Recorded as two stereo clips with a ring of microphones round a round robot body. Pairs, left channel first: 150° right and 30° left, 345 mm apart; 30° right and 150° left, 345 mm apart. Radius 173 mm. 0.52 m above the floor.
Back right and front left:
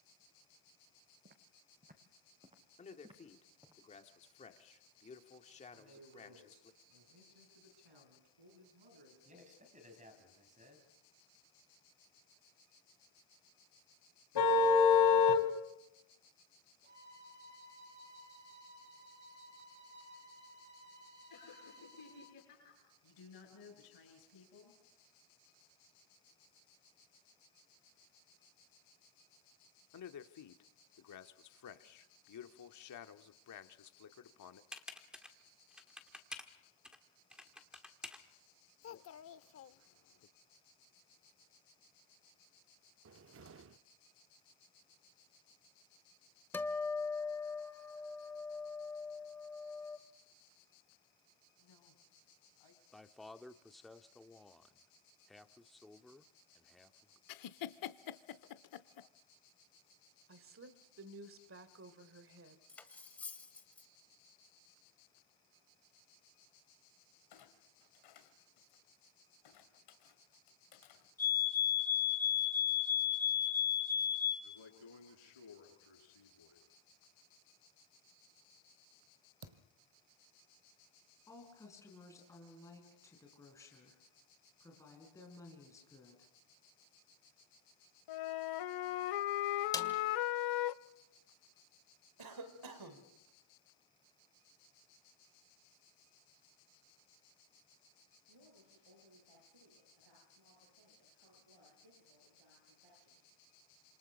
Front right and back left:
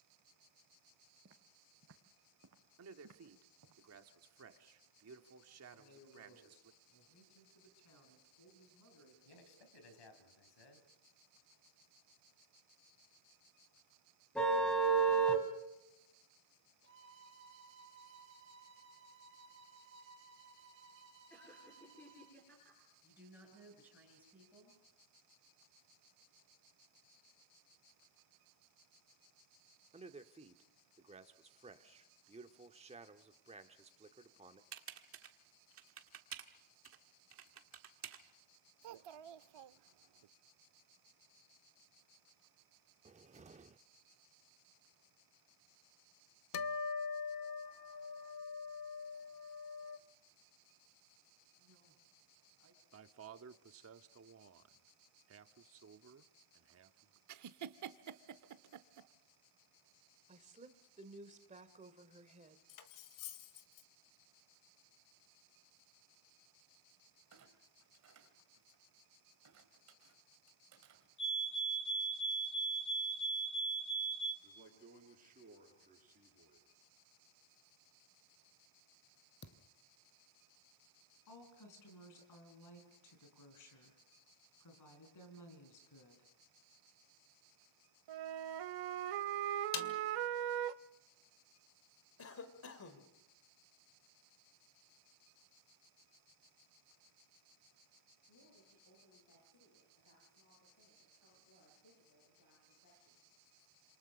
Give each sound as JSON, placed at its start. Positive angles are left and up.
{"t": 1.2, "sound": "footsteps", "azimuth_deg": 90, "distance_m": 1.9}
{"t": 2.8, "sound": "a man speaking", "azimuth_deg": 150, "distance_m": 1.7}
{"t": 5.7, "sound": "a man speaking", "azimuth_deg": 15, "distance_m": 5.5}
{"t": 9.2, "sound": "a man speaking", "azimuth_deg": -40, "distance_m": 4.5}
{"t": 14.3, "sound": "a car horn", "azimuth_deg": -120, "distance_m": 2.5}
{"t": 16.8, "sound": "a violin", "azimuth_deg": 90, "distance_m": 4.0}
{"t": 21.3, "sound": "laughter", "azimuth_deg": -115, "distance_m": 8.5}
{"t": 23.0, "sound": "a woman speaking", "azimuth_deg": -125, "distance_m": 8.0}
{"t": 29.9, "sound": "a man speaking", "azimuth_deg": -145, "distance_m": 1.2}
{"t": 34.7, "sound": "typing on a keyboard", "azimuth_deg": 115, "distance_m": 1.7}
{"t": 38.8, "sound": "a child speaking", "azimuth_deg": 160, "distance_m": 0.7}
{"t": 43.0, "sound": "a cupboard door", "azimuth_deg": 80, "distance_m": 0.5}
{"t": 46.5, "sound": "a guitar", "azimuth_deg": -65, "distance_m": 0.9}
{"t": 51.6, "sound": "a woman speaking", "azimuth_deg": -160, "distance_m": 5.5}
{"t": 52.9, "sound": "a man speaking", "azimuth_deg": 120, "distance_m": 0.9}
{"t": 57.3, "sound": "a giggle", "azimuth_deg": -175, "distance_m": 0.9}
{"t": 60.3, "sound": "a woman speaking", "azimuth_deg": 80, "distance_m": 1.8}
{"t": 62.7, "sound": "cutlery clinking", "azimuth_deg": -65, "distance_m": 1.6}
{"t": 67.3, "sound": "a clunk", "azimuth_deg": -165, "distance_m": 3.0}
{"t": 71.2, "sound": "a fire alarm", "azimuth_deg": -85, "distance_m": 4.5}
{"t": 74.4, "sound": "a man speaking", "azimuth_deg": -140, "distance_m": 7.0}
{"t": 79.4, "sound": "a thud", "azimuth_deg": 30, "distance_m": 1.9}
{"t": 81.3, "sound": "a woman speaking", "azimuth_deg": -70, "distance_m": 5.0}
{"t": 88.1, "sound": "a flute", "azimuth_deg": 180, "distance_m": 0.7}
{"t": 89.7, "sound": "a snare drum", "azimuth_deg": -70, "distance_m": 2.0}
{"t": 92.2, "sound": "a cough", "azimuth_deg": 15, "distance_m": 2.5}
{"t": 98.3, "sound": "a woman speaking", "azimuth_deg": 10, "distance_m": 9.0}